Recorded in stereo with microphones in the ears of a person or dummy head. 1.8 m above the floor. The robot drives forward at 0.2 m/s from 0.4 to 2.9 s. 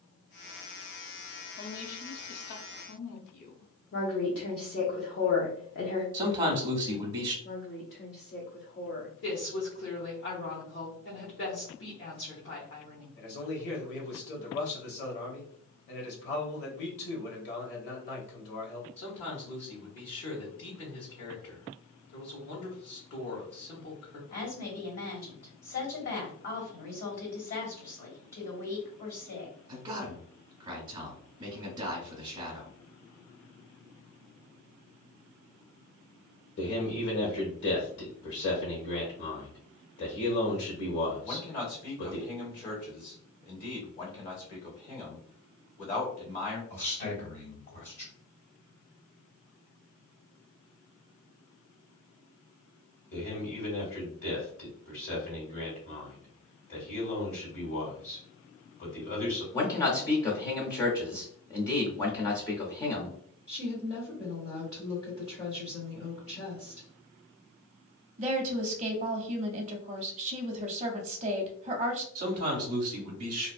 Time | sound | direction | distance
1.6 | a woman speaking | 45° left (ahead or behind) | 0.7 m
3.9 | a woman speaking | 60° left (ahead or behind) | 1.0 m
6.1 | a man speaking | 25° right (ahead or behind) | 0.6 m
7.4 | a woman speaking | 35° left (ahead or behind) | 0.5 m
9.2 | a woman speaking | 70° left (ahead or behind) | 1.1 m
13.2 | a man speaking | 55° left (ahead or behind) | 1.0 m
19.0 | a man speaking | 60° left (ahead or behind) | 1.2 m
24.3 | a woman speaking | 55° left (ahead or behind) | 1.8 m
29.7 | a man speaking | 20° right (ahead or behind) | 1.0 m
36.6 | a man speaking | 75° left (ahead or behind) | 0.9 m
41.2 | a man speaking | 50° left (ahead or behind) | 1.1 m
46.7 | a man speaking | 55° left (ahead or behind) | 1.9 m
53.1 | a man speaking | 50° left (ahead or behind) | 1.6 m
59.5 | a man speaking | 20° left (ahead or behind) | 0.8 m
63.5 | a woman speaking | 25° left (ahead or behind) | 1.2 m
68.2 | a woman speaking | 40° right (ahead or behind) | 0.5 m
72.2 | a man speaking | 40° right (ahead or behind) | 0.7 m